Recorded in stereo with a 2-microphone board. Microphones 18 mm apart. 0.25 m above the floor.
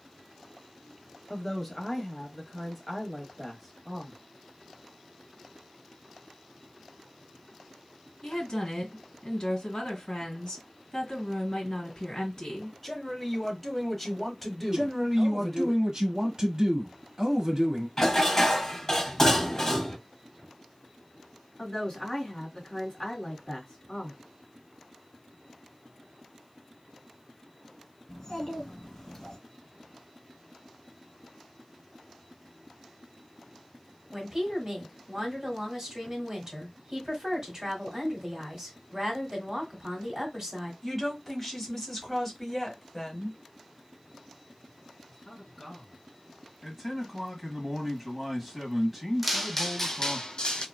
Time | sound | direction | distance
1.3 | a woman speaking | 5° left (ahead or behind) | 0.9 m
8.2 | a woman speaking | 55° left (ahead or behind) | 1.8 m
12.8 | a man speaking | 10° left (ahead or behind) | 1.0 m
14.7 | a man speaking | 35° right (ahead or behind) | 1.1 m
18.0 | dishes clattering | 30° left (ahead or behind) | 0.8 m
21.6 | a woman speaking | 35° left (ahead or behind) | 1.9 m
28.1 | a child speaking | 20° left (ahead or behind) | 1.8 m
34.1 | a woman speaking | 30° right (ahead or behind) | 1.4 m
40.8 | a woman speaking | 15° left (ahead or behind) | 1.1 m
45.1 | a man speaking | 15° left (ahead or behind) | 2 m
46.6 | a man speaking | 5° right (ahead or behind) | 1.3 m
49.2 | footsteps | 5° right (ahead or behind) | 0.7 m